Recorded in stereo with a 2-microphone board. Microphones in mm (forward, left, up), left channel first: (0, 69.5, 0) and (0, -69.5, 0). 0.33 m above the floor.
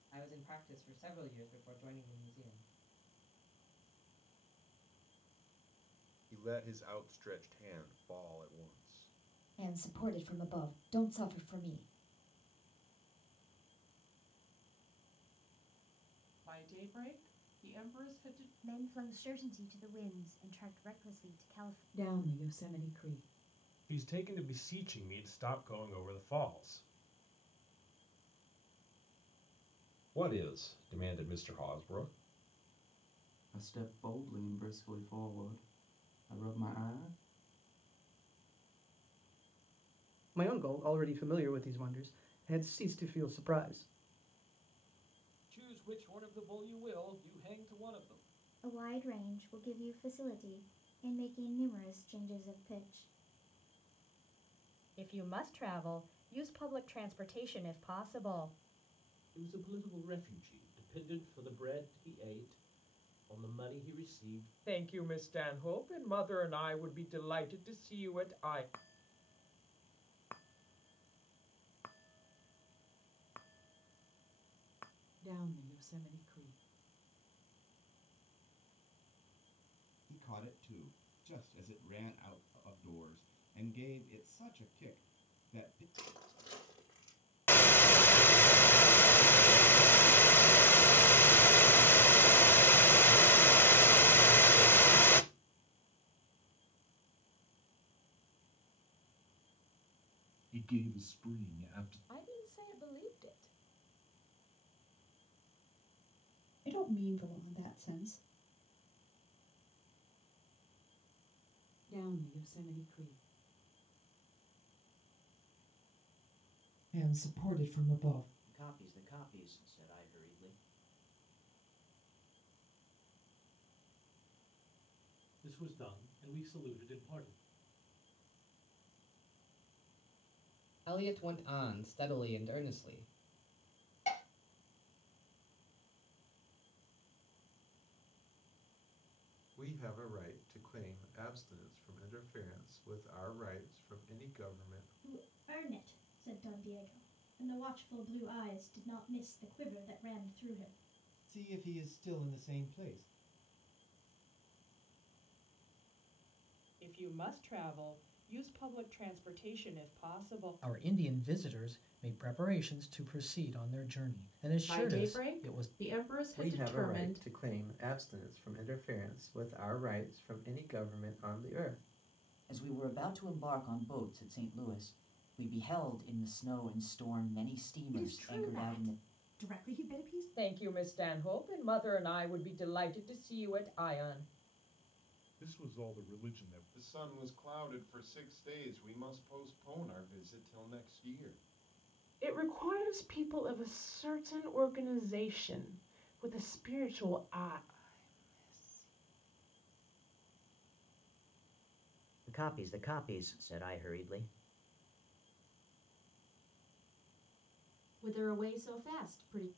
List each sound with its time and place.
0.1 s a man speaking: 30° left (ahead or behind), 2 m
6.3 s a man speaking: 20° right (ahead or behind), 0.9 m
9.6 s a woman speaking: 40° left (ahead or behind), 1.4 m
16.4 s a woman speaking: 25° right (ahead or behind), 2.5 m
18.6 s a woman speaking: 20° right (ahead or behind), 1.6 m
21.9 s a woman speaking: 25° left (ahead or behind), 1.1 m
23.9 s a man speaking: 25° left (ahead or behind), 1.3 m
30.1 s a man speaking: 30° left (ahead or behind), 1.5 m
33.5 s a man speaking: 25° left (ahead or behind), 2 m
40.4 s a man speaking: 15° right (ahead or behind), 1.0 m
45.5 s a man speaking: 45° right (ahead or behind), 1.5 m
48.6 s a woman speaking: 15° left (ahead or behind), 1.0 m
55.0 s a woman speaking: 5° right (ahead or behind), 1.1 m
59.4 s a man speaking: 35° right (ahead or behind), 1.7 m
64.7 s a woman speaking: 5° left (ahead or behind), 0.9 m
68.7 s a chime: 15° left (ahead or behind), 0.6 m
75.2 s a woman speaking: 25° right (ahead or behind), 1.0 m
80.1 s a man speaking: 60° left (ahead or behind), 1.9 m
85.9 s crushing: 30° left (ahead or behind), 4 m
87.5 s a hiss: 15° left (ahead or behind), 0.6 m
100.5 s a man speaking: 5° right (ahead or behind), 2 m
102.1 s a woman speaking: 30° left (ahead or behind), 1.2 m
106.7 s a woman speaking: 50° left (ahead or behind), 2 m
111.9 s a woman speaking: 40° left (ahead or behind), 1.5 m
116.9 s a woman speaking: 60° left (ahead or behind), 2.5 m
118.5 s a man speaking: 40° left (ahead or behind), 3 m
125.4 s a man speaking: 10° left (ahead or behind), 2.5 m
130.9 s a man speaking: 45° left (ahead or behind), 1.8 m
134.1 s dishes clattering: 55° left (ahead or behind), 3 m
139.6 s a man speaking: centre (ahead or behind), 3.5 m
145.0 s a woman speaking: 50° left (ahead or behind), 3.5 m
151.3 s a man speaking: 60° left (ahead or behind), 2.5 m
156.8 s a woman speaking: 55° right (ahead or behind), 1.4 m
160.6 s a man speaking: 5° right (ahead or behind), 1.1 m
164.7 s a woman speaking: 15° left (ahead or behind), 3.5 m
166.4 s a man speaking: 20° right (ahead or behind), 1.5 m
172.5 s a man speaking: 35° left (ahead or behind), 1.6 m
177.9 s a woman speaking: 10° left (ahead or behind), 4 m
180.4 s a woman speaking: 35° left (ahead or behind), 1.4 m
185.4 s a man speaking: 15° left (ahead or behind), 1.0 m
186.7 s a man speaking: 40° right (ahead or behind), 2 m
192.2 s a woman speaking: 15° right (ahead or behind), 1.4 m
197.7 s whispering: 15° left (ahead or behind), 2 m
202.3 s a man speaking: 15° left (ahead or behind), 0.9 m
208.0 s a woman speaking: 30° right (ahead or behind), 2.5 m